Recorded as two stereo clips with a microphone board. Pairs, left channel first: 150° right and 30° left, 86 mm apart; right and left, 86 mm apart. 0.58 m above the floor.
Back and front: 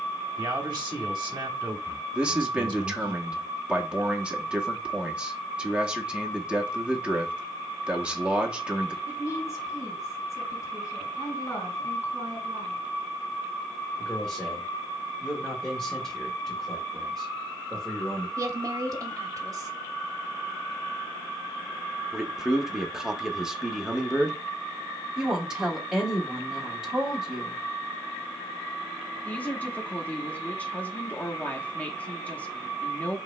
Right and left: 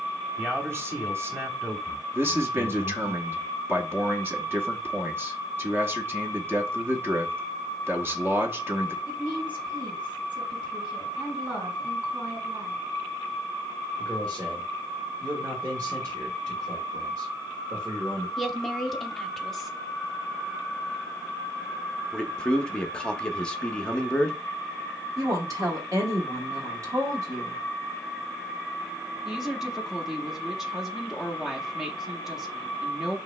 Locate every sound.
0.4 s a man speaking: 35° left, 1.0 m
2.1 s a man speaking: 90° left, 0.9 m
9.1 s a woman speaking: 160° left, 3 m
14.0 s a man speaking: 130° left, 1.3 m
18.4 s a woman speaking: 5° right, 0.9 m
22.1 s a man speaking: 35° right, 0.6 m
25.2 s a woman speaking: 105° left, 1.4 m
29.2 s a woman speaking: 165° left, 0.8 m